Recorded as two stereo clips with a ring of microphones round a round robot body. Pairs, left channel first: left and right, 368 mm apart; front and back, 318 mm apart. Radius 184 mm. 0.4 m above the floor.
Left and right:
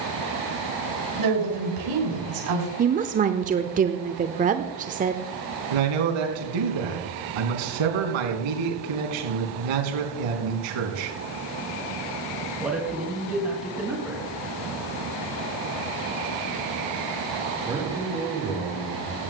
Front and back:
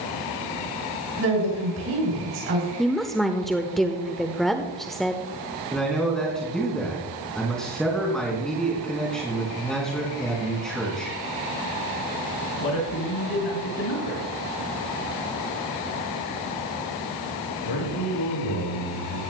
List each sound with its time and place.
1.2 s a woman speaking: 125° right, 6.5 m
2.8 s a woman speaking: 90° right, 0.8 m
5.7 s a man speaking: 90° right, 3 m
12.6 s a man speaking: 5° right, 3 m
17.6 s a man speaking: 10° right, 6.5 m